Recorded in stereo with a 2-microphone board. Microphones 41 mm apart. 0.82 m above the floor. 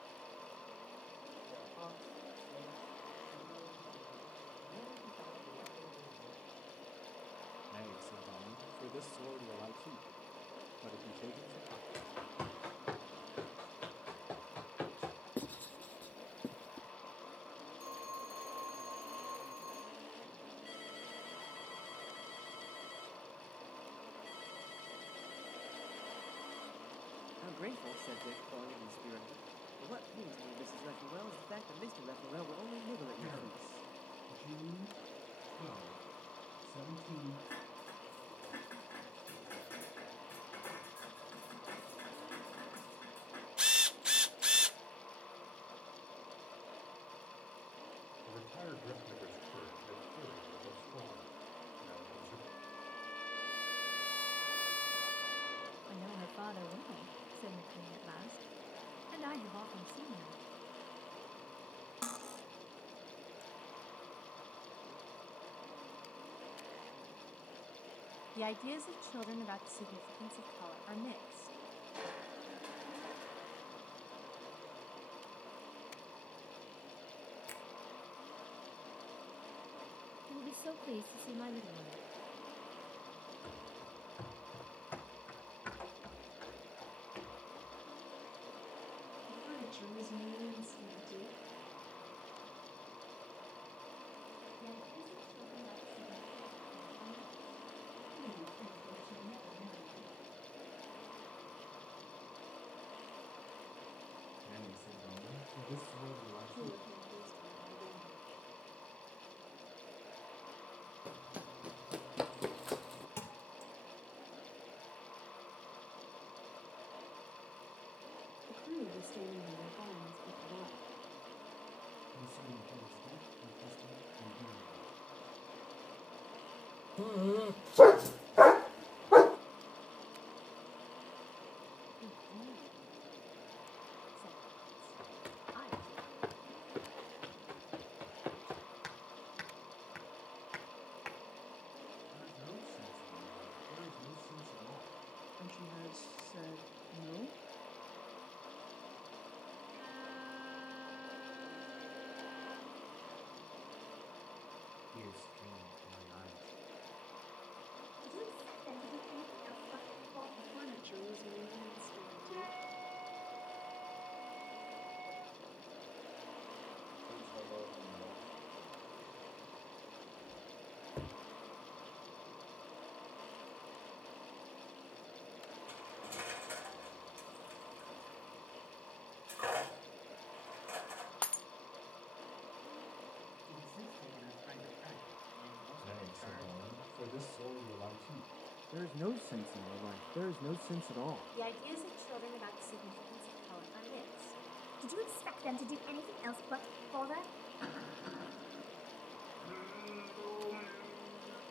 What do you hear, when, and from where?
1.5 s a man speaking: centre (ahead or behind), 1.7 m; by 6.4 s 25° left (ahead or behind), 4 m
7.7 s a man speaking: 5° left (ahead or behind), 1.0 m
11.7 s footsteps: 20° left (ahead or behind), 9.5 m; by 15.3 s 35° left (ahead or behind), 10.5 m
15.4 s writing: 50° left (ahead or behind), 1.2 m
17.8 s a phone ringing: 50° right (ahead or behind), 4 m
20.6 s a ringtone: 10° right (ahead or behind), 8 m
27.4 s a man speaking: 60° right (ahead or behind), 1.0 m
33.2 s a man speaking: 25° left (ahead or behind), 7.5 m
37.5 s dishes clattering: 55° left (ahead or behind), 8 m
43.6 s a drill: 20° right (ahead or behind), 0.6 m
48.3 s a man speaking: 60° left (ahead or behind), 2.5 m
52.5 s a trumpet: 35° left (ahead or behind), 0.7 m
55.9 s a woman speaking: 40° right (ahead or behind), 1.0 m
62.0 s cutlery clinking: 15° left (ahead or behind), 0.9 m
68.3 s a woman speaking: 65° left (ahead or behind), 1.1 m
71.9 s crushing: 25° right (ahead or behind), 2.5 m
77.5 s a finger snap: 75° left (ahead or behind), 1.1 m
80.3 s a woman speaking: 35° right (ahead or behind), 0.6 m
83.4 s running footsteps: 60° left (ahead or behind), 2 m; by 87.8 s 15° left (ahead or behind), 5.5 m
89.3 s a woman speaking: 10° left (ahead or behind), 6.5 m
94.6 s a woman speaking: 50° left (ahead or behind), 4.5 m
98.1 s a woman speaking: 35° left (ahead or behind), 10 m
104.5 s a man speaking: 60° left (ahead or behind), 7.5 m
106.5 s a woman speaking: 80° right, 2.5 m
111.0 s running footsteps: 45° right (ahead or behind), 1.5 m; by 113.1 s 10° left (ahead or behind), 1.0 m
113.2 s a thud: 75° left (ahead or behind), 3 m
118.5 s a woman speaking: 40° right (ahead or behind), 3 m
122.1 s a man speaking: 20° right (ahead or behind), 6 m
127.0 s a dog barking: 5° left (ahead or behind), 0.7 m
132.0 s a woman speaking: 65° left (ahead or behind), 1.1 m
135.0 s footsteps: 25° right (ahead or behind), 3.5 m; by 138.6 s 50° right (ahead or behind), 4.5 m
138.8 s hammering: 5° left (ahead or behind), 4 m
142.1 s a man speaking: 25° left (ahead or behind), 8 m
145.4 s a woman speaking: 25° left (ahead or behind), 1.1 m
149.7 s a violin: 35° right (ahead or behind), 1.4 m
154.9 s a man speaking: 5° right (ahead or behind), 6 m
158.0 s a woman speaking: 10° right (ahead or behind), 3 m
160.4 s a woman speaking: 40° right (ahead or behind), 1.7 m
162.2 s a flute: 20° right (ahead or behind), 6 m
167.1 s hammering: 55° right (ahead or behind), 4 m
175.7 s cutlery clinking: 60° right (ahead or behind), 2 m
181.2 s breaking glass: 30° left (ahead or behind), 0.5 m
183.5 s a man speaking: 45° right (ahead or behind), 6.5 m
185.8 s a man speaking: 10° right (ahead or behind), 4.5 m
188.7 s a man speaking: 45° right (ahead or behind), 0.5 m
191.3 s a woman speaking: 70° left (ahead or behind), 3 m
194.8 s a woman speaking: 60° right (ahead or behind), 1.0 m
197.6 s a cough: 10° right (ahead or behind), 6 m
199.4 s singing: 25° right (ahead or behind), 7 m